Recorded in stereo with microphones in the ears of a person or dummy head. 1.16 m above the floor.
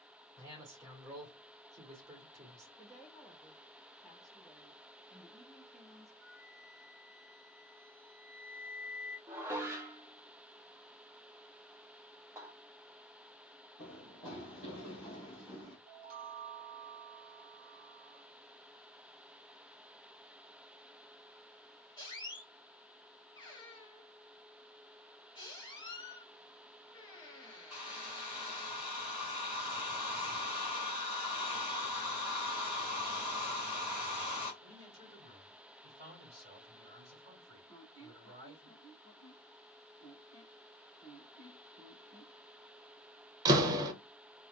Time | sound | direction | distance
0.4 | a man speaking | 20° right (ahead or behind) | 2.0 m
2.8 | a woman speaking | centre (ahead or behind) | 0.9 m
6.2 | a flute | 20° right (ahead or behind) | 2.5 m
9.3 | dishes clattering | 10° right (ahead or behind) | 0.6 m
13.8 | running footsteps | 10° left (ahead or behind) | 1.8 m
15.9 | a chime | 40° right (ahead or behind) | 0.7 m
22.0 | a squeak | 20° left (ahead or behind) | 1.1 m
27.7 | a hair dryer | 10° right (ahead or behind) | 1.8 m
34.6 | a man speaking | 30° right (ahead or behind) | 2 m
37.7 | a squeak | 10° right (ahead or behind) | 2 m
43.5 | a door slam | 20° right (ahead or behind) | 0.7 m